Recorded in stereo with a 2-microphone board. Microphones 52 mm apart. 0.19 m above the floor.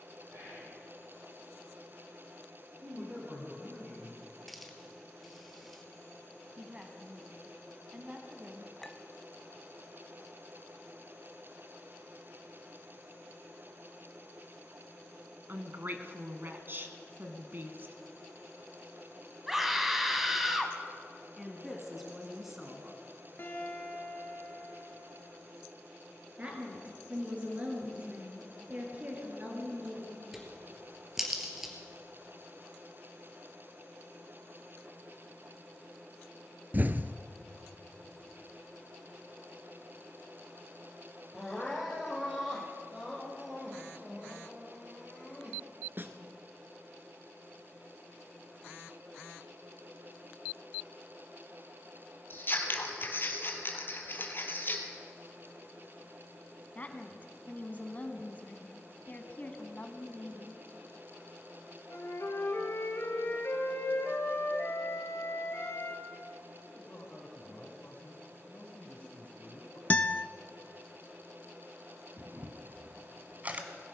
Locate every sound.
0.3 s whispering: 60° right (ahead or behind), 6.5 m
2.8 s a man speaking: 35° right (ahead or behind), 8 m
4.5 s a hiss: centre (ahead or behind), 1.6 m
6.6 s a woman speaking: 25° right (ahead or behind), 1.2 m
8.8 s a clink: 10° left (ahead or behind), 1.0 m
15.5 s a woman speaking: 45° right (ahead or behind), 1.5 m
19.5 s a scream: 5° right (ahead or behind), 1.6 m
21.4 s a woman speaking: 5° right (ahead or behind), 1.9 m
23.4 s a guitar: 50° left (ahead or behind), 3 m
26.4 s a woman speaking: 30° right (ahead or behind), 3.5 m
30.3 s a crack: 10° right (ahead or behind), 2.5 m
36.7 s an explosion: 40° right (ahead or behind), 0.5 m
41.3 s crying: 5° right (ahead or behind), 4 m
46.0 s a snare drum: 45° right (ahead or behind), 1.1 m
52.3 s scissors: 45° left (ahead or behind), 1.7 m
56.8 s a woman speaking: 30° left (ahead or behind), 1.4 m
61.9 s a flute: 60° left (ahead or behind), 2 m
66.6 s a man speaking: 30° left (ahead or behind), 5 m
69.9 s a guitar: 30° left (ahead or behind), 0.5 m
72.2 s a camera shutter: 35° right (ahead or behind), 1.3 m